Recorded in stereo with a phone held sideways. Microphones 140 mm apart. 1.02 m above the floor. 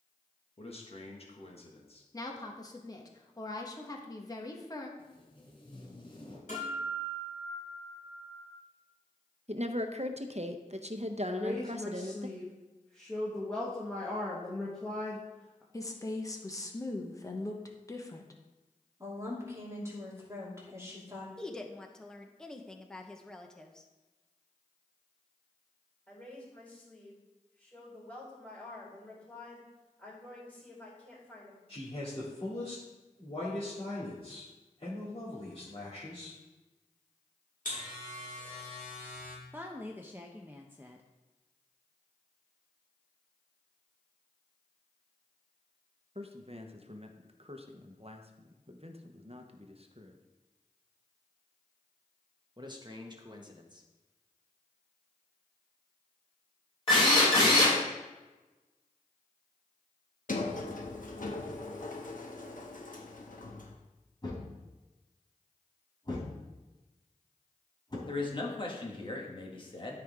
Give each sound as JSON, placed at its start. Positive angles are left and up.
{"t": 0.6, "sound": "a man speaking", "side_deg": 45, "distance_m": 1.5}
{"t": 2.1, "sound": "a woman speaking", "side_deg": 25, "distance_m": 1.2}
{"t": 5.0, "sound": "tape being pulled", "side_deg": 35, "distance_m": 2.5}
{"t": 6.5, "sound": "a guitar", "side_deg": 60, "distance_m": 5.0}
{"t": 9.5, "sound": "a woman speaking", "side_deg": -50, "distance_m": 0.6}
{"t": 11.3, "sound": "a woman speaking", "side_deg": 5, "distance_m": 1.3}
{"t": 15.7, "sound": "a woman speaking", "side_deg": 25, "distance_m": 1.0}
{"t": 19.0, "sound": "a woman speaking", "side_deg": -20, "distance_m": 2.5}
{"t": 21.4, "sound": "a woman speaking", "side_deg": 5, "distance_m": 0.9}
{"t": 26.1, "sound": "a woman speaking", "side_deg": 10, "distance_m": 4.5}
{"t": 31.7, "sound": "a man speaking", "side_deg": 40, "distance_m": 2.5}
{"t": 37.6, "sound": "a buzzer", "side_deg": 70, "distance_m": 3.0}
{"t": 39.5, "sound": "a woman speaking", "side_deg": -15, "distance_m": 0.6}
{"t": 46.1, "sound": "a man speaking", "side_deg": -45, "distance_m": 0.8}
{"t": 52.6, "sound": "a man speaking", "side_deg": -30, "distance_m": 1.2}
{"t": 56.9, "sound": "a drill", "side_deg": 40, "distance_m": 4.5}
{"t": 60.3, "sound": "a sliding door", "side_deg": 70, "distance_m": 1.1}
{"t": 64.2, "sound": "a thud", "side_deg": 30, "distance_m": 3.0}
{"t": 68.1, "sound": "a man speaking", "side_deg": 35, "distance_m": 1.6}